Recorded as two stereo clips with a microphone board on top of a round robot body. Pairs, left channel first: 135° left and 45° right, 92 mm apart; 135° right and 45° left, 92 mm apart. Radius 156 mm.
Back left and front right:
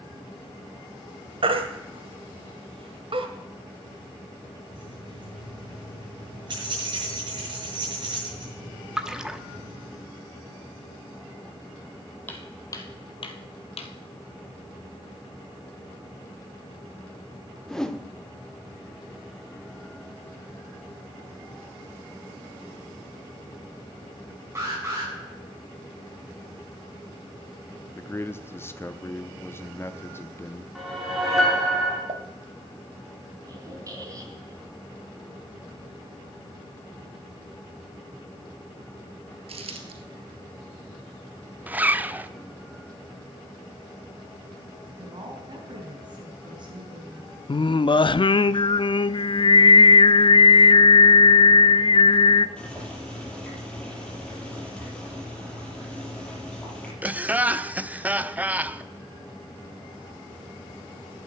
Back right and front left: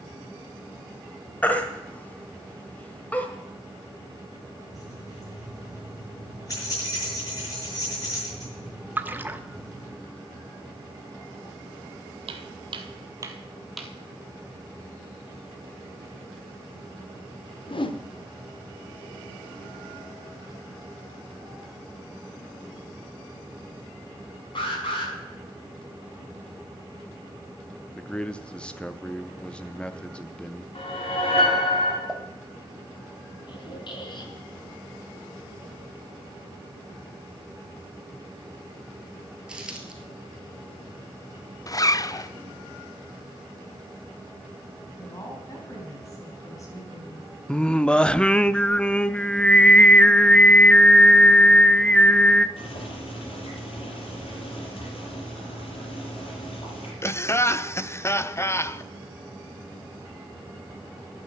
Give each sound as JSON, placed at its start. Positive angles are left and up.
{"t": 1.4, "sound": "a baby crying", "azimuth_deg": -60, "distance_m": 1.7}
{"t": 4.7, "sound": "keys jangling", "azimuth_deg": -80, "distance_m": 7.5}
{"t": 9.0, "sound": "a splash", "azimuth_deg": 25, "distance_m": 1.2}
{"t": 12.3, "sound": "footsteps", "azimuth_deg": 65, "distance_m": 1.0}
{"t": 17.7, "sound": "a whoosh", "azimuth_deg": -140, "distance_m": 1.1}
{"t": 24.6, "sound": "an alarm", "azimuth_deg": -105, "distance_m": 7.0}
{"t": 28.0, "sound": "a man speaking", "azimuth_deg": 160, "distance_m": 0.8}
{"t": 30.8, "sound": "a whoosh", "azimuth_deg": -130, "distance_m": 6.0}
{"t": 32.1, "sound": "a pop", "azimuth_deg": -40, "distance_m": 1.1}
{"t": 33.4, "sound": "a squeak", "azimuth_deg": -100, "distance_m": 3.0}
{"t": 39.5, "sound": "a dropped coin", "azimuth_deg": -35, "distance_m": 1.2}
{"t": 41.7, "sound": "a zipper", "azimuth_deg": -110, "distance_m": 0.7}
{"t": 45.0, "sound": "a woman speaking", "azimuth_deg": -80, "distance_m": 4.0}
{"t": 47.5, "sound": "singing", "azimuth_deg": 150, "distance_m": 0.5}
{"t": 52.6, "sound": "boiling", "azimuth_deg": -145, "distance_m": 5.5}
{"t": 57.0, "sound": "laughter", "azimuth_deg": -105, "distance_m": 0.9}